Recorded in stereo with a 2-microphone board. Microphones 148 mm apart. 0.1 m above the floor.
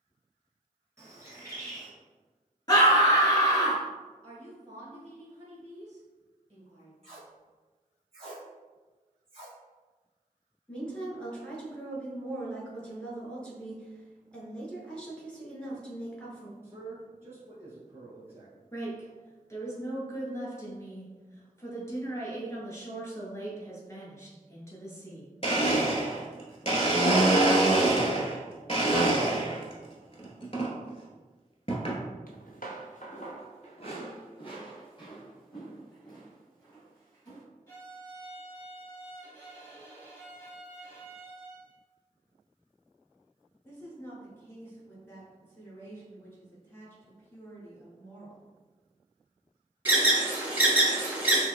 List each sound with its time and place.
1.0 s a bird: 20° right (ahead or behind), 1.4 m
2.7 s a scream: 30° left (ahead or behind), 1.2 m
4.2 s a woman speaking: 25° right (ahead or behind), 1.3 m
7.0 s tape being pulled: 45° right (ahead or behind), 1.7 m
10.7 s a woman speaking: 5° left (ahead or behind), 1.2 m
16.6 s a man speaking: 20° right (ahead or behind), 1.4 m
18.7 s a woman speaking: 20° left (ahead or behind), 1.4 m
25.4 s a blender: 40° left (ahead or behind), 0.8 m
32.3 s footsteps: 75° left (ahead or behind), 0.8 m; by 37.4 s 25° left (ahead or behind), 3.5 m
37.7 s a violin: 20° left (ahead or behind), 1.7 m
43.6 s a woman speaking: 15° left (ahead or behind), 1.6 m
49.9 s an alarm: 10° right (ahead or behind), 1.4 m